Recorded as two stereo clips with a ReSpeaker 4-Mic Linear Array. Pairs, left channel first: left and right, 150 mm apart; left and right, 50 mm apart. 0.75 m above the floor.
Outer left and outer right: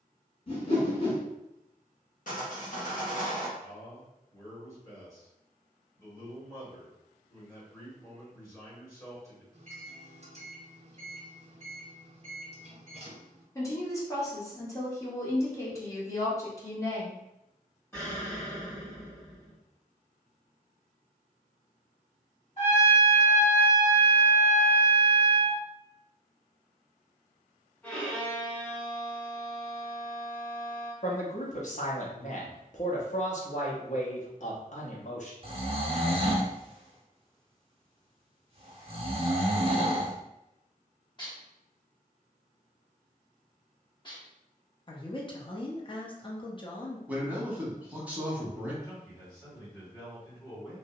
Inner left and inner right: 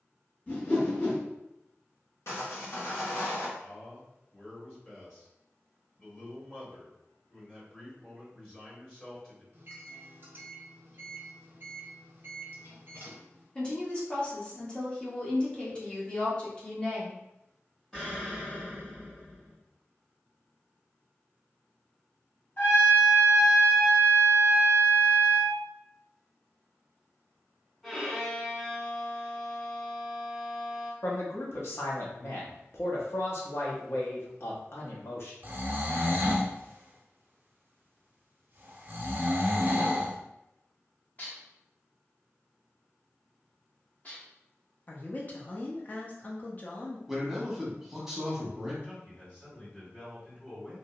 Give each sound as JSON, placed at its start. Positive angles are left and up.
{"t": 0.5, "sound": "a whoosh", "side_deg": 40, "distance_m": 0.9}
{"t": 2.3, "sound": "sawing", "side_deg": 60, "distance_m": 0.8}
{"t": 3.6, "sound": "a man speaking", "side_deg": 20, "distance_m": 1.7}
{"t": 9.5, "sound": "a microwave", "side_deg": -45, "distance_m": 0.7}
{"t": 13.6, "sound": "a woman speaking", "side_deg": 20, "distance_m": 0.9}
{"t": 17.9, "sound": "an explosion", "side_deg": 20, "distance_m": 1.7}
{"t": 22.6, "sound": "a trumpet", "side_deg": 40, "distance_m": 1.8}
{"t": 27.8, "sound": "a violin", "side_deg": 10, "distance_m": 1.0}
{"t": 31.0, "sound": "a man speaking", "side_deg": 55, "distance_m": 0.7}
{"t": 35.4, "sound": "snoring", "side_deg": -40, "distance_m": 0.7}
{"t": 41.2, "sound": "dishes clattering", "side_deg": 30, "distance_m": 1.0}
{"t": 44.9, "sound": "a woman speaking", "side_deg": 35, "distance_m": 0.6}
{"t": 47.1, "sound": "a man speaking", "side_deg": -10, "distance_m": 0.8}
{"t": 48.8, "sound": "a man speaking", "side_deg": 35, "distance_m": 2.0}